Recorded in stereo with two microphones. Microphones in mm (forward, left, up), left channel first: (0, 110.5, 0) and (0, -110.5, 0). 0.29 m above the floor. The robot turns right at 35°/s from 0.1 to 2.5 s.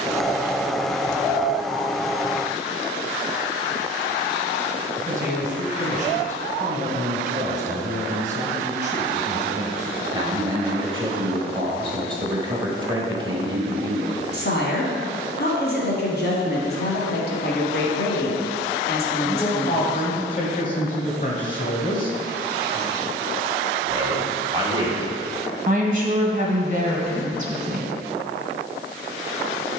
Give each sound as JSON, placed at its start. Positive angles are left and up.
{"t": 5.0, "sound": "a man speaking", "side_deg": -35, "distance_m": 2.5}
{"t": 10.1, "sound": "a man speaking", "side_deg": -20, "distance_m": 1.1}
{"t": 14.3, "sound": "a woman speaking", "side_deg": 50, "distance_m": 2.0}
{"t": 19.2, "sound": "a man speaking", "side_deg": 35, "distance_m": 1.4}
{"t": 23.9, "sound": "a man speaking", "side_deg": -25, "distance_m": 1.5}
{"t": 25.7, "sound": "a woman speaking", "side_deg": -40, "distance_m": 1.6}